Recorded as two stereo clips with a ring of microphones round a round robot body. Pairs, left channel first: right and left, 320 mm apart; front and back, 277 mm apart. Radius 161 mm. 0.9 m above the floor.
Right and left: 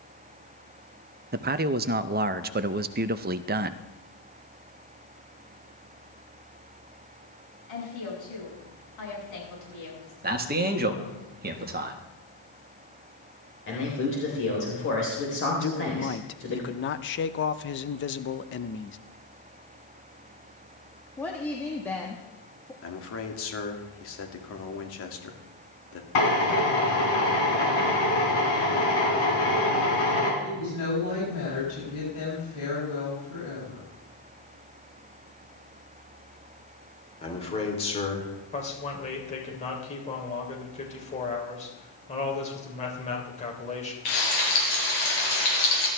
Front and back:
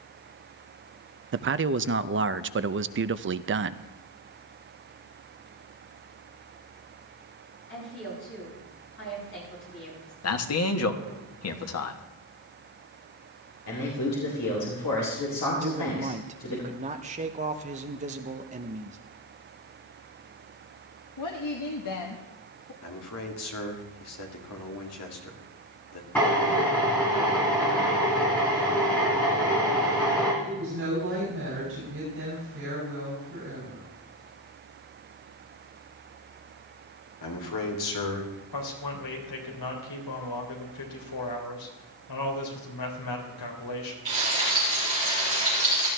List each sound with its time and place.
1.3 s a man speaking: 145° left, 0.5 m
7.7 s a woman speaking: 55° right, 7.5 m
10.2 s a man speaking: 30° left, 1.5 m
13.7 s a man speaking: 35° right, 3.5 m
15.6 s a man speaking: 125° right, 0.8 m
21.2 s a woman speaking: 5° right, 1.4 m
22.8 s a man speaking: 40° right, 2 m
26.1 s a drill: 85° right, 4 m
30.4 s a woman speaking: 125° right, 8 m
37.2 s a man speaking: 20° right, 3 m
38.5 s a man speaking: 20° right, 3.5 m
44.0 s frying: 105° right, 5.5 m